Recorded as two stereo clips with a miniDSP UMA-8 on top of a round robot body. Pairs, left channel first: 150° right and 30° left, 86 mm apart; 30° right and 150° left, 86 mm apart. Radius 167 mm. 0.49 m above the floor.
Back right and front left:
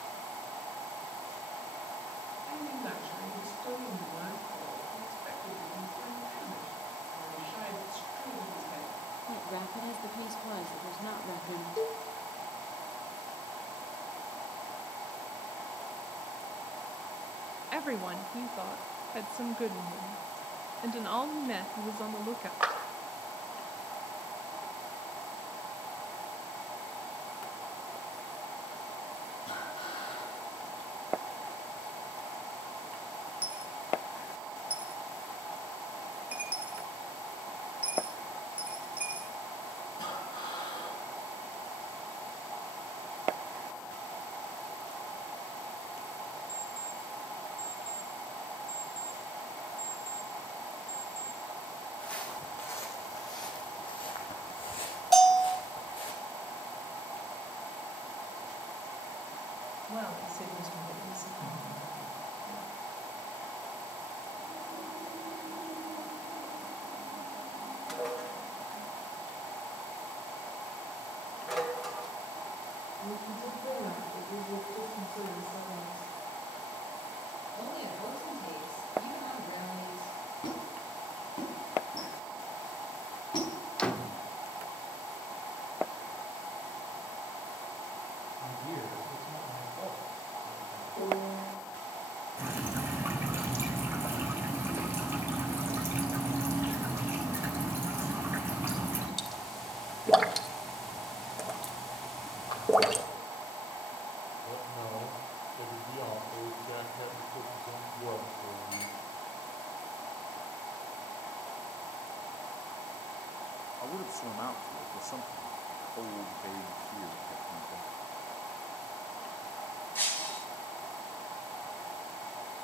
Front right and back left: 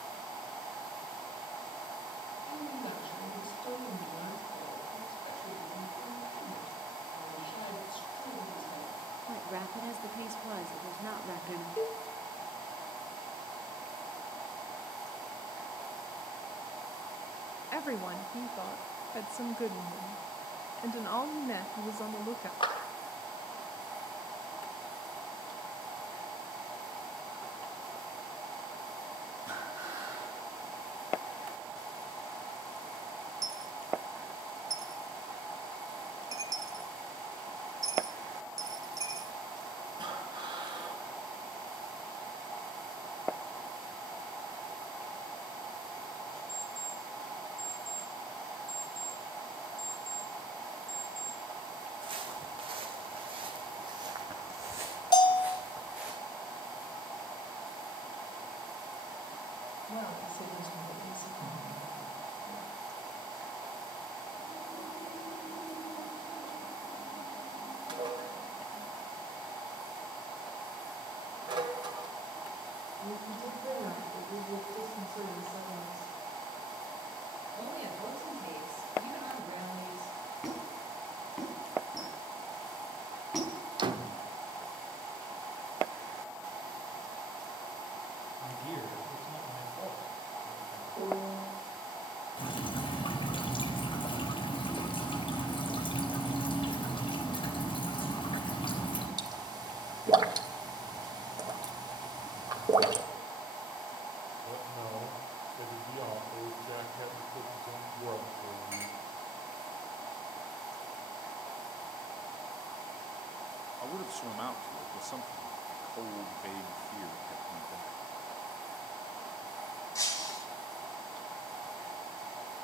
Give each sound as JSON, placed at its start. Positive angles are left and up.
{"t": 2.5, "sound": "a woman speaking", "azimuth_deg": -45, "distance_m": 5.0}
{"t": 9.3, "sound": "a woman speaking", "azimuth_deg": -155, "distance_m": 1.2}
{"t": 11.8, "sound": "a cowbell", "azimuth_deg": -95, "distance_m": 0.5}
{"t": 17.7, "sound": "a woman speaking", "azimuth_deg": -35, "distance_m": 0.9}
{"t": 22.6, "sound": "a clap", "azimuth_deg": -45, "distance_m": 3.0}
{"t": 29.5, "sound": "breathing", "azimuth_deg": -150, "distance_m": 4.0}
{"t": 33.4, "sound": "a dropped coin", "azimuth_deg": 105, "distance_m": 1.0}
{"t": 40.0, "sound": "breathing", "azimuth_deg": -175, "distance_m": 3.5}
{"t": 46.5, "sound": "an alarm clock", "azimuth_deg": -125, "distance_m": 2.5}
{"t": 52.0, "sound": "footsteps", "azimuth_deg": 130, "distance_m": 2.5}
{"t": 55.1, "sound": "a bell", "azimuth_deg": -65, "distance_m": 0.5}
{"t": 59.9, "sound": "a woman speaking", "azimuth_deg": -50, "distance_m": 3.0}
{"t": 61.4, "sound": "a running tap", "azimuth_deg": -150, "distance_m": 9.0}
{"t": 67.9, "sound": "dishes clattering", "azimuth_deg": 120, "distance_m": 2.0}
{"t": 73.0, "sound": "a woman speaking", "azimuth_deg": -165, "distance_m": 2.5}
{"t": 77.5, "sound": "a woman speaking", "azimuth_deg": -145, "distance_m": 7.5}
{"t": 80.4, "sound": "a squeak", "azimuth_deg": -120, "distance_m": 4.0}
{"t": 83.8, "sound": "a door slam", "azimuth_deg": 130, "distance_m": 1.2}
{"t": 88.4, "sound": "a man speaking", "azimuth_deg": -100, "distance_m": 6.0}
{"t": 91.0, "sound": "a piano", "azimuth_deg": -140, "distance_m": 8.5}
{"t": 92.4, "sound": "dripping", "azimuth_deg": -35, "distance_m": 4.0}
{"t": 99.2, "sound": "a pop", "azimuth_deg": 120, "distance_m": 1.6}
{"t": 102.5, "sound": "a clap", "azimuth_deg": -165, "distance_m": 3.0}
{"t": 104.5, "sound": "a man speaking", "azimuth_deg": -175, "distance_m": 2.0}
{"t": 108.7, "sound": "a clink", "azimuth_deg": -145, "distance_m": 2.0}
{"t": 113.8, "sound": "a man speaking", "azimuth_deg": -120, "distance_m": 0.9}
{"t": 120.0, "sound": "breaking glass", "azimuth_deg": -85, "distance_m": 2.5}